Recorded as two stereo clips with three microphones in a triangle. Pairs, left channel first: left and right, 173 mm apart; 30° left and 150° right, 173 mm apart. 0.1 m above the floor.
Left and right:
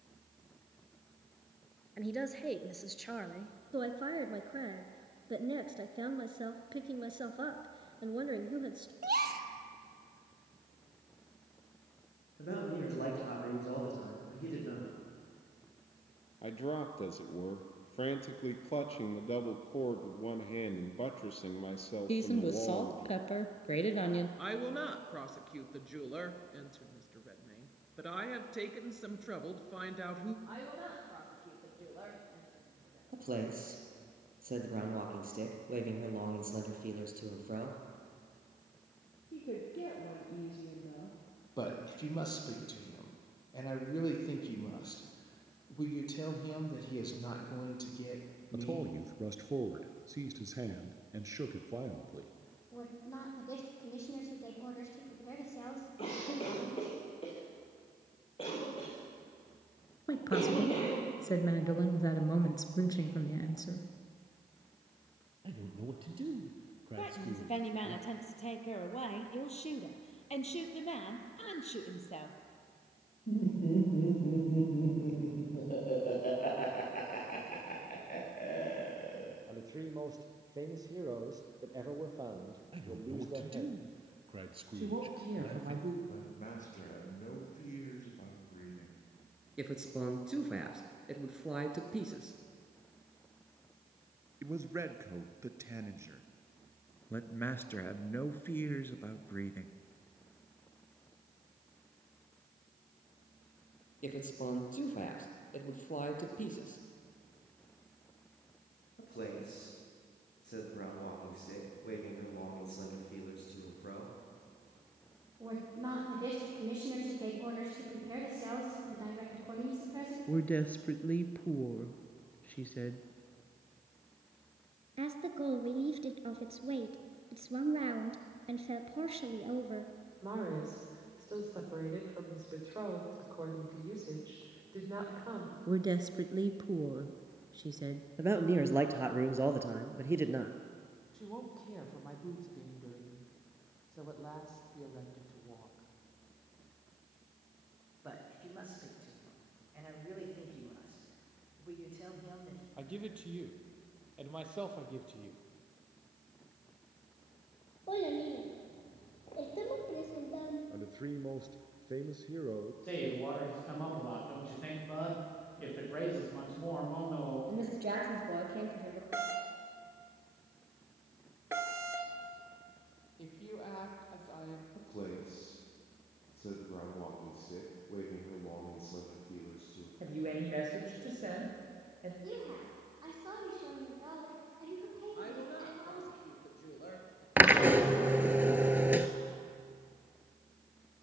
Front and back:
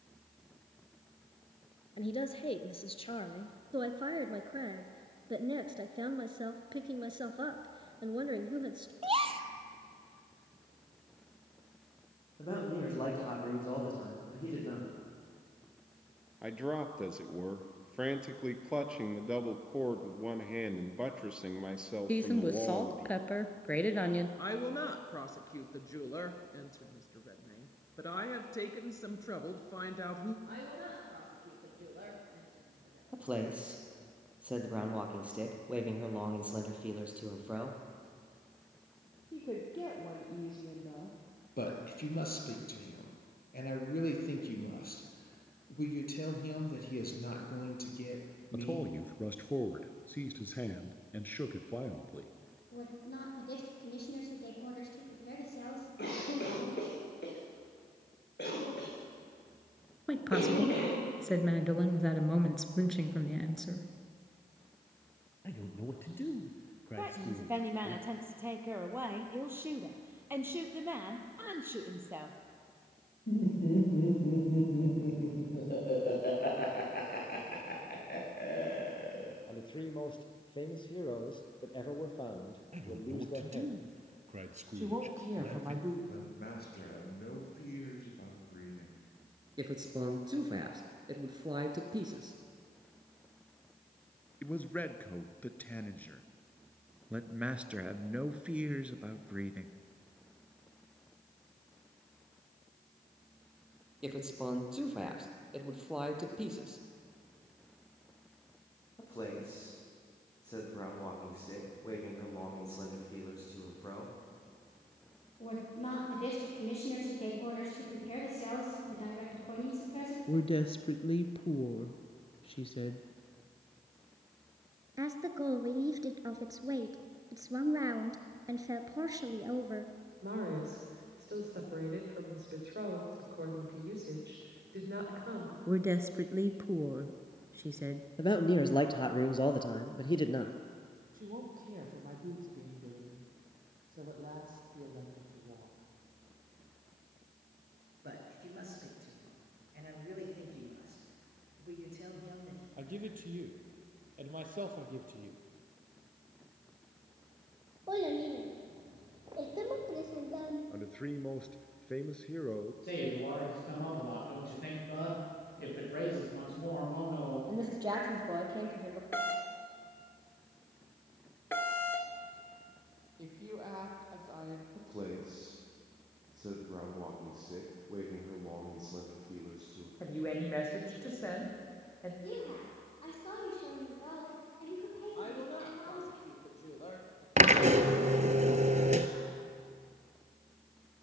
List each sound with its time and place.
2.0 s a woman speaking: straight ahead, 1.3 m
3.7 s a woman speaking: 120° right, 1.4 m
9.0 s a gasp: 95° right, 1.1 m
12.4 s a man speaking: 90° left, 7 m
16.4 s a man speaking: 125° left, 1.5 m
22.1 s a woman speaking: 105° left, 1.5 m
24.4 s a woman speaking: 5° right, 1.5 m
30.4 s a woman speaking: 165° right, 5 m
33.1 s a man speaking: 70° right, 3 m
39.3 s a woman speaking: 95° left, 3 m
41.6 s a man speaking: 25° left, 3.5 m
48.5 s a man speaking: 40° right, 1.4 m
52.7 s a woman speaking: 15° left, 5 m
56.0 s a cough: 35° left, 7.5 m
60.1 s a woman speaking: 115° left, 1.7 m
65.4 s a man speaking: 45° right, 1.6 m
67.0 s a woman speaking: 135° left, 2.5 m
73.3 s laughter: 55° left, 8 m
79.5 s a man speaking: 25° right, 2 m
82.7 s a man speaking: 135° right, 1.7 m
84.7 s a woman speaking: 75° right, 4 m
86.1 s a man speaking: 50° left, 6 m
89.6 s a man speaking: 170° right, 1.8 m
94.4 s a man speaking: 40° right, 1.2 m
97.1 s a man speaking: 140° left, 1.1 m
104.0 s a man speaking: 125° left, 3 m
109.0 s a man speaking: 100° left, 7 m
115.4 s a woman speaking: 25° right, 7.5 m
120.3 s a woman speaking: 15° left, 1.3 m
125.0 s a woman speaking: 95° right, 1.4 m
130.2 s a woman speaking: 160° right, 7 m
135.7 s a woman speaking: 100° right, 1.3 m
138.2 s a man speaking: 20° right, 1.5 m
141.1 s a woman speaking: 175° left, 4.5 m
148.0 s a man speaking: 170° right, 6.5 m
152.8 s a man speaking: 175° right, 2.5 m
157.9 s a child speaking: 145° left, 4 m
160.7 s a man speaking: 50° right, 1.2 m
162.8 s a man speaking: 10° left, 10 m
167.5 s a woman speaking: 85° right, 3.5 m
169.1 s a doorbell: 35° right, 1.7 m
173.2 s a woman speaking: 145° left, 4 m
174.8 s a man speaking: 145° left, 4 m
180.0 s a woman speaking: 45° right, 6.5 m
182.2 s a woman speaking: 25° right, 6.5 m
185.2 s a woman speaking: 80° left, 4.5 m
187.4 s a drill: 165° right, 1.1 m